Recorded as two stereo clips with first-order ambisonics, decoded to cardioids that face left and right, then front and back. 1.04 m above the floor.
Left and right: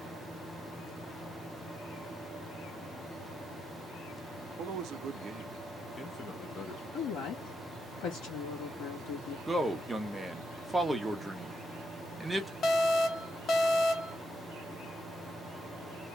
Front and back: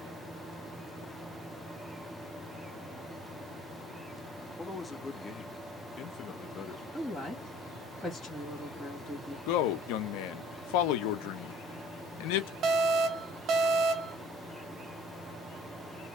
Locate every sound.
4.6 s a man speaking: 80° right, 0.9 m; by 6.8 s 50° left, 1.1 m
6.9 s a woman speaking: 80° left, 1.6 m
9.5 s a man speaking: straight ahead, 0.8 m
12.6 s an alarm: 135° left, 0.6 m